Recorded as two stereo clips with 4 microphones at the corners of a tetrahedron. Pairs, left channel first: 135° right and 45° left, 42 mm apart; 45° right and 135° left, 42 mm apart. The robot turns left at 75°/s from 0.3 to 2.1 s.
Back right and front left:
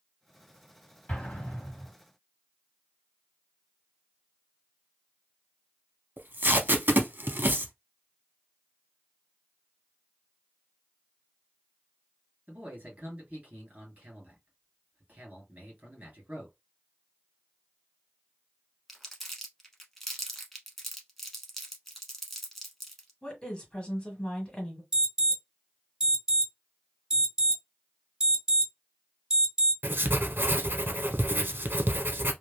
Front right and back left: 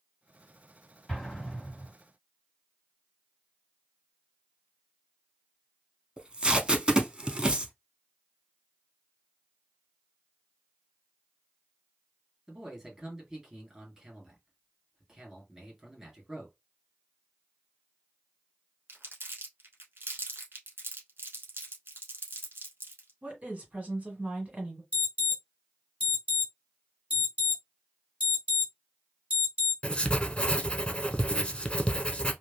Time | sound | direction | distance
1.1 | an explosion | 110° right | 1.7 m
6.2 | tape being pulled | 70° left | 0.6 m
12.5 | a man speaking | 65° left | 2 m
18.9 | crumpling | 135° left | 0.9 m
23.2 | a woman speaking | 170° left | 1.3 m
24.9 | an alarm | 115° left | 2.5 m
29.8 | writing | 15° left | 0.6 m